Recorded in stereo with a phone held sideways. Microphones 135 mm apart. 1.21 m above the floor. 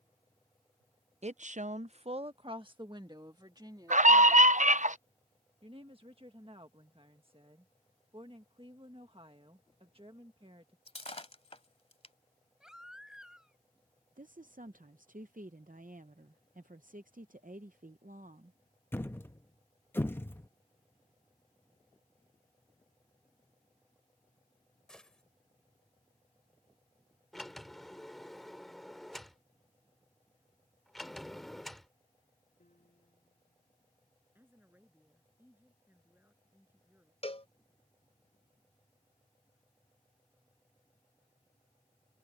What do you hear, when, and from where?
1.2 s a woman speaking: 55° right (ahead or behind); by 4.6 s 25° right (ahead or behind)
3.9 s a scream: 65° right (ahead or behind)
5.6 s a woman speaking: 40° right (ahead or behind)
10.9 s breaking glass: 50° left (ahead or behind)
12.6 s a baby crying: 5° right (ahead or behind)
14.2 s a woman speaking: 80° right
18.9 s a thud: 15° left (ahead or behind)
24.9 s a gunshot: 5° left (ahead or behind)
27.3 s a sliding door: centre (ahead or behind)
32.6 s a piano: 65° left (ahead or behind)
34.4 s a woman speaking: 15° right (ahead or behind)
37.2 s a cowbell: 45° left (ahead or behind)